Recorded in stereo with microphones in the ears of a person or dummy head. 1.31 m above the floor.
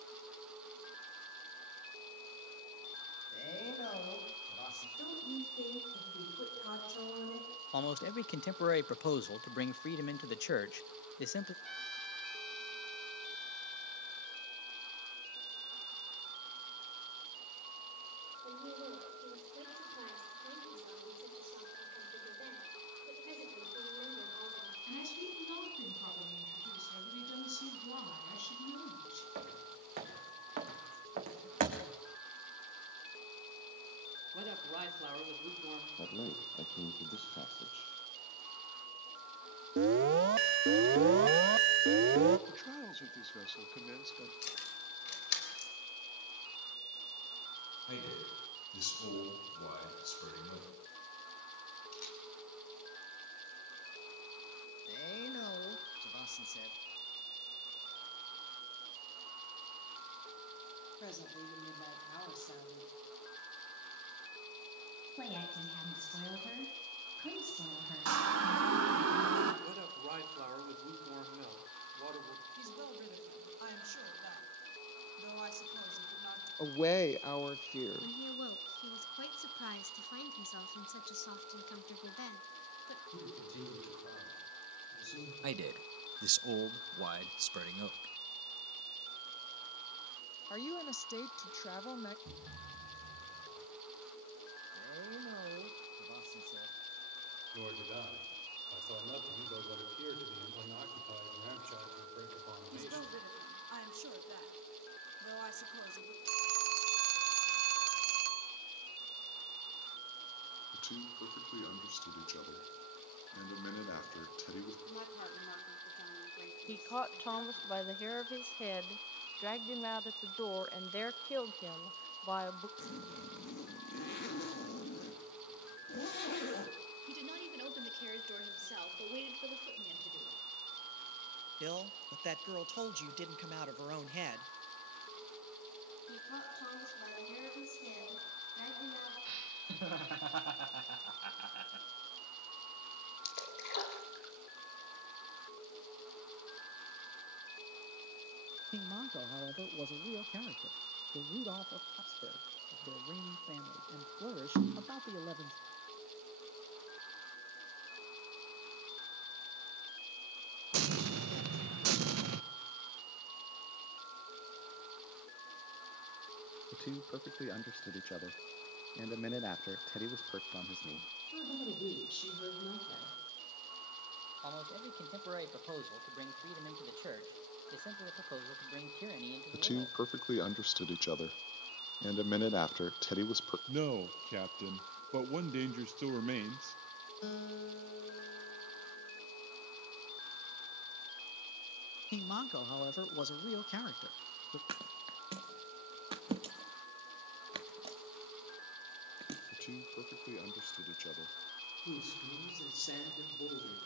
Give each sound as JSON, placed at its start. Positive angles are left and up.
{"t": 3.3, "sound": "a man speaking", "side_deg": 45, "distance_m": 7.0}
{"t": 5.0, "sound": "a woman speaking", "side_deg": 65, "distance_m": 7.0}
{"t": 7.7, "sound": "a man speaking", "side_deg": 60, "distance_m": 0.5}
{"t": 11.6, "sound": "a trumpet", "side_deg": 5, "distance_m": 1.9}
{"t": 18.4, "sound": "a woman speaking", "side_deg": -30, "distance_m": 5.5}
{"t": 24.9, "sound": "a woman speaking", "side_deg": 65, "distance_m": 10.0}
{"t": 29.4, "sound": "footsteps", "side_deg": -50, "distance_m": 5.0}
{"t": 34.3, "sound": "a man speaking", "side_deg": -35, "distance_m": 3.5}
{"t": 36.0, "sound": "a man speaking", "side_deg": 30, "distance_m": 2.0}
{"t": 39.8, "sound": "an alarm", "side_deg": -55, "distance_m": 0.9}
{"t": 42.5, "sound": "a man speaking", "side_deg": 0, "distance_m": 1.5}
{"t": 44.4, "sound": "keys jangling", "side_deg": 55, "distance_m": 4.5}
{"t": 47.9, "sound": "a man speaking", "side_deg": 80, "distance_m": 7.0}
{"t": 51.9, "sound": "a camera shutter", "side_deg": 50, "distance_m": 3.0}
{"t": 54.9, "sound": "a man speaking", "side_deg": 60, "distance_m": 1.7}
{"t": 61.0, "sound": "a woman speaking", "side_deg": 25, "distance_m": 3.5}
{"t": 65.2, "sound": "a woman speaking", "side_deg": 5, "distance_m": 7.0}
{"t": 68.0, "sound": "a siren", "side_deg": -80, "distance_m": 2.5}
{"t": 69.6, "sound": "a man speaking", "side_deg": -45, "distance_m": 3.5}
{"t": 72.6, "sound": "a woman speaking", "side_deg": -75, "distance_m": 4.0}
{"t": 76.6, "sound": "a woman speaking", "side_deg": 20, "distance_m": 0.5}
{"t": 78.0, "sound": "a woman speaking", "side_deg": 75, "distance_m": 1.6}
{"t": 83.1, "sound": "a man speaking", "side_deg": 60, "distance_m": 9.5}
{"t": 85.4, "sound": "a man speaking", "side_deg": -80, "distance_m": 0.8}
{"t": 90.5, "sound": "a woman speaking", "side_deg": 20, "distance_m": 0.5}
{"t": 92.2, "sound": "a thud", "side_deg": -65, "distance_m": 2.0}
{"t": 94.7, "sound": "a man speaking", "side_deg": -70, "distance_m": 1.3}
{"t": 97.5, "sound": "a man speaking", "side_deg": -40, "distance_m": 6.0}
{"t": 102.7, "sound": "a woman speaking", "side_deg": -80, "distance_m": 3.0}
{"t": 106.2, "sound": "a phone ringing", "side_deg": -60, "distance_m": 0.5}
{"t": 110.7, "sound": "a man speaking", "side_deg": 80, "distance_m": 3.0}
{"t": 114.8, "sound": "a woman speaking", "side_deg": 45, "distance_m": 3.5}
{"t": 116.7, "sound": "a woman speaking", "side_deg": 10, "distance_m": 0.7}
{"t": 122.8, "sound": "a zipper", "side_deg": 60, "distance_m": 1.9}
{"t": 127.1, "sound": "a woman speaking", "side_deg": -40, "distance_m": 3.5}
{"t": 131.6, "sound": "a man speaking", "side_deg": -50, "distance_m": 0.8}
{"t": 136.1, "sound": "a woman speaking", "side_deg": 50, "distance_m": 9.5}
{"t": 139.2, "sound": "laughter", "side_deg": -80, "distance_m": 1.8}
{"t": 143.2, "sound": "a splash", "side_deg": 55, "distance_m": 4.0}
{"t": 148.7, "sound": "a man speaking", "side_deg": -10, "distance_m": 0.7}
{"t": 154.6, "sound": "knocking", "side_deg": -65, "distance_m": 0.6}
{"t": 160.7, "sound": "an explosion", "side_deg": -75, "distance_m": 1.0}
{"t": 166.7, "sound": "a man speaking", "side_deg": 10, "distance_m": 0.6}
{"t": 171.3, "sound": "a woman speaking", "side_deg": 30, "distance_m": 4.5}
{"t": 174.4, "sound": "a man speaking", "side_deg": -20, "distance_m": 1.4}
{"t": 179.5, "sound": "a man speaking", "side_deg": 25, "distance_m": 0.5}
{"t": 183.7, "sound": "a man speaking", "side_deg": -40, "distance_m": 0.6}
{"t": 187.2, "sound": "a guitar", "side_deg": 75, "distance_m": 1.0}
{"t": 192.1, "sound": "a man speaking", "side_deg": 70, "distance_m": 0.6}
{"t": 194.7, "sound": "a thud", "side_deg": -25, "distance_m": 1.1}
{"t": 199.5, "sound": "a man speaking", "side_deg": 45, "distance_m": 1.0}
{"t": 201.8, "sound": "a man speaking", "side_deg": 75, "distance_m": 4.5}